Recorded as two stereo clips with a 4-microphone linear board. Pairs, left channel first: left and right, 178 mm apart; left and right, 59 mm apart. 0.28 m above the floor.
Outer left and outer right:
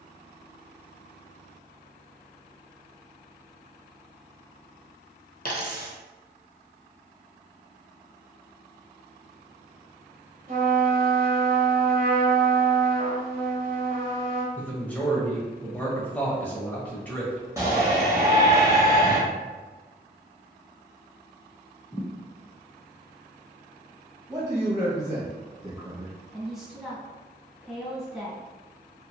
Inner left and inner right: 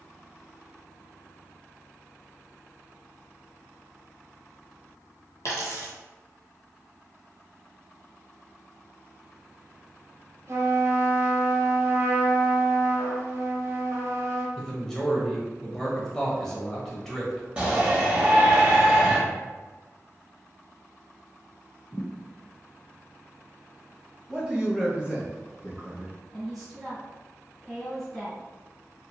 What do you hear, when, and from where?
5.5 s a dropped coin: 60° left (ahead or behind), 1.2 m
10.5 s a trumpet: 50° right (ahead or behind), 0.9 m
14.6 s a man speaking: 10° left (ahead or behind), 0.9 m
17.6 s a shout: 15° right (ahead or behind), 0.9 m
21.9 s a thud: 20° left (ahead or behind), 0.6 m
24.3 s a man speaking: 20° right (ahead or behind), 1.5 m
26.3 s a woman speaking: centre (ahead or behind), 1.5 m